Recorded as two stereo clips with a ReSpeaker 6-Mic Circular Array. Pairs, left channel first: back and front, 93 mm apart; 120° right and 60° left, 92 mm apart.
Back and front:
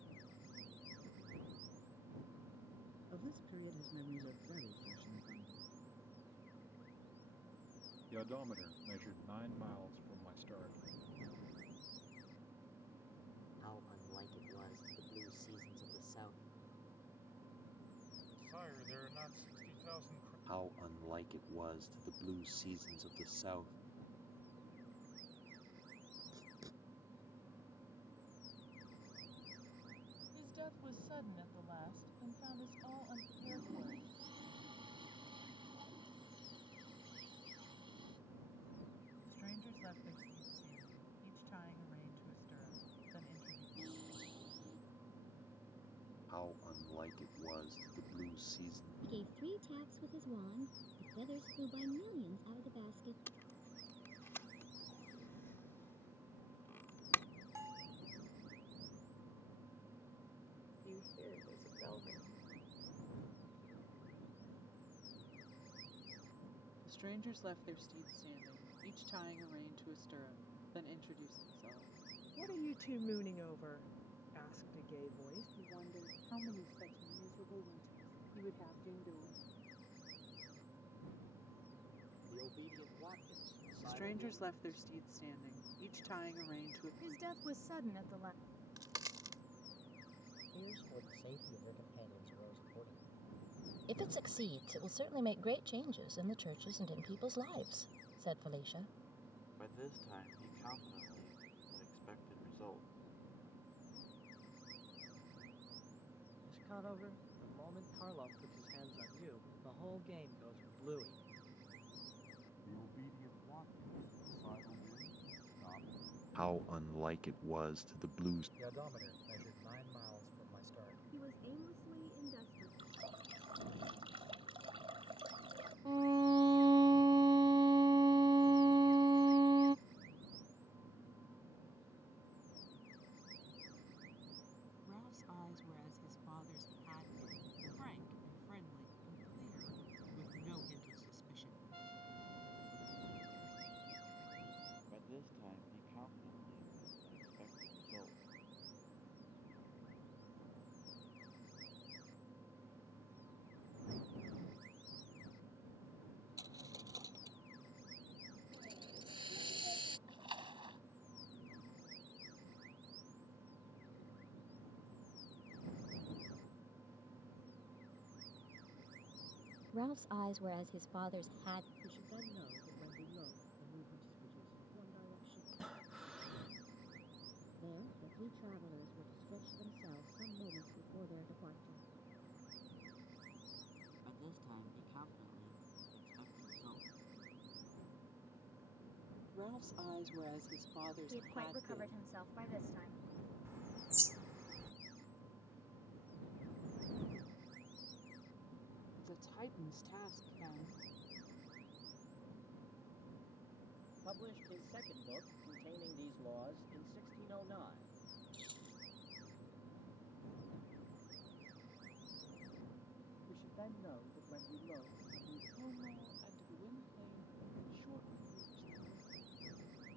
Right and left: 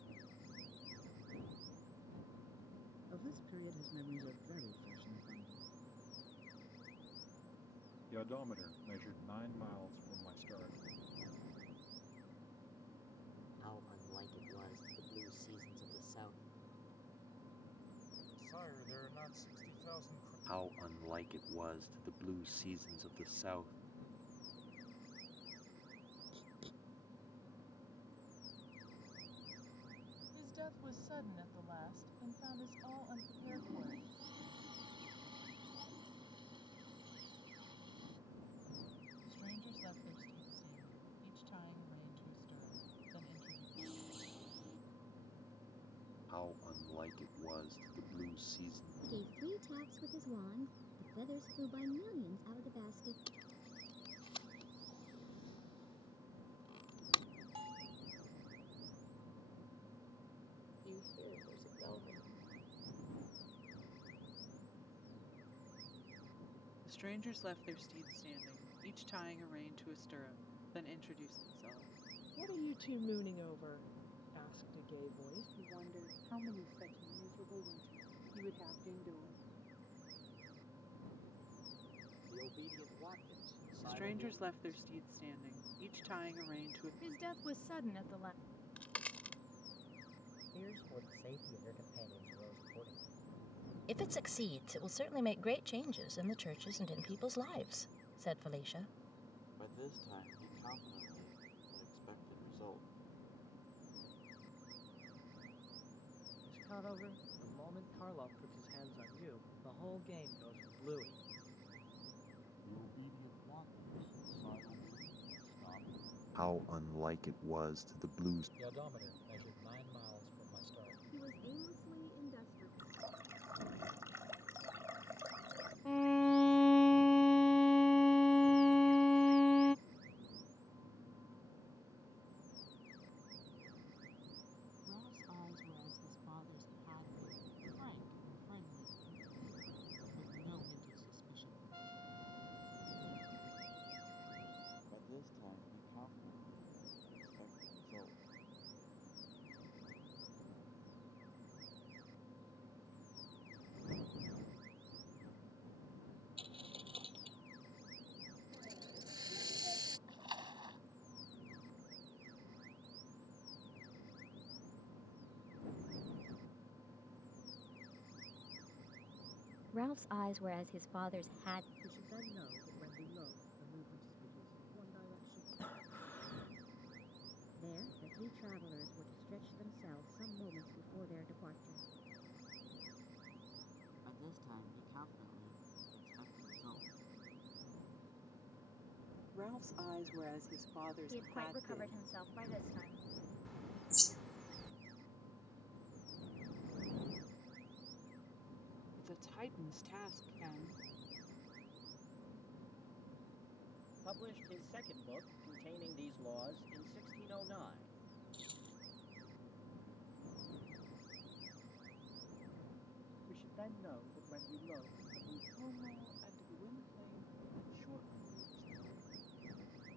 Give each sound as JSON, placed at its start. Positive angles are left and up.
{"t": 3.1, "sound": "a man speaking", "azimuth_deg": 25}
{"t": 8.1, "sound": "a man speaking", "azimuth_deg": -65}
{"t": 13.6, "sound": "a man speaking", "azimuth_deg": -145}
{"t": 18.4, "sound": "a man speaking", "azimuth_deg": -75}
{"t": 20.5, "sound": "a man speaking", "azimuth_deg": -15}
{"t": 26.3, "sound": "writing", "azimuth_deg": 50}
{"t": 30.3, "sound": "a woman speaking", "azimuth_deg": 25}
{"t": 33.3, "sound": "a toilet flushing", "azimuth_deg": 30}
{"t": 39.2, "sound": "a woman speaking", "azimuth_deg": -115}
{"t": 43.8, "sound": "keys jangling", "azimuth_deg": -25}
{"t": 46.3, "sound": "a man speaking", "azimuth_deg": -145}
{"t": 49.0, "sound": "a woman speaking", "azimuth_deg": 15}
{"t": 53.3, "sound": "tape being pulled", "azimuth_deg": -115}
{"t": 57.5, "sound": "a bell", "azimuth_deg": 60}
{"t": 60.8, "sound": "a woman speaking", "azimuth_deg": -115}
{"t": 66.8, "sound": "a woman speaking", "azimuth_deg": -30}
{"t": 72.4, "sound": "a woman speaking", "azimuth_deg": -120}
{"t": 75.6, "sound": "a woman speaking", "azimuth_deg": 125}
{"t": 82.3, "sound": "a man speaking", "azimuth_deg": 25}
{"t": 83.8, "sound": "a woman speaking", "azimuth_deg": 125}
{"t": 87.0, "sound": "a woman speaking", "azimuth_deg": -45}
{"t": 88.4, "sound": "a crack", "azimuth_deg": -45}
{"t": 90.5, "sound": "a man speaking", "azimuth_deg": 175}
{"t": 93.9, "sound": "a woman speaking", "azimuth_deg": -30}
{"t": 99.6, "sound": "a man speaking", "azimuth_deg": -105}
{"t": 106.5, "sound": "a man speaking", "azimuth_deg": -60}
{"t": 112.7, "sound": "a man speaking", "azimuth_deg": -120}
{"t": 116.3, "sound": "a man speaking", "azimuth_deg": 75}
{"t": 118.6, "sound": "a man speaking", "azimuth_deg": 55}
{"t": 121.1, "sound": "a woman speaking", "azimuth_deg": -60}
{"t": 122.8, "sound": "a running tap", "azimuth_deg": 0}
{"t": 125.8, "sound": "a violin", "azimuth_deg": -40}
{"t": 134.8, "sound": "a woman speaking", "azimuth_deg": 90}
{"t": 141.7, "sound": "a trumpet", "azimuth_deg": 20}
{"t": 144.9, "sound": "a man speaking", "azimuth_deg": -75}
{"t": 156.4, "sound": "a dropped coin", "azimuth_deg": 50}
{"t": 158.5, "sound": "a hiss", "azimuth_deg": 20}
{"t": 160.1, "sound": "a splash", "azimuth_deg": 25}
{"t": 169.7, "sound": "a woman speaking", "azimuth_deg": -10}
{"t": 171.8, "sound": "a man speaking", "azimuth_deg": 10}
{"t": 175.5, "sound": "breathing", "azimuth_deg": -80}
{"t": 177.6, "sound": "a woman speaking", "azimuth_deg": -35}
{"t": 184.1, "sound": "a man speaking", "azimuth_deg": 20}
{"t": 189.3, "sound": "a woman speaking", "azimuth_deg": 0}
{"t": 191.1, "sound": "a woman speaking", "azimuth_deg": -55}
{"t": 193.4, "sound": "a bird", "azimuth_deg": -35}
{"t": 199.0, "sound": "a woman speaking", "azimuth_deg": 145}
{"t": 204.1, "sound": "a man speaking", "azimuth_deg": -25}
{"t": 208.3, "sound": "keys jangling", "azimuth_deg": 30}
{"t": 213.3, "sound": "a man speaking", "azimuth_deg": 160}
{"t": 215.6, "sound": "a woman speaking", "azimuth_deg": 10}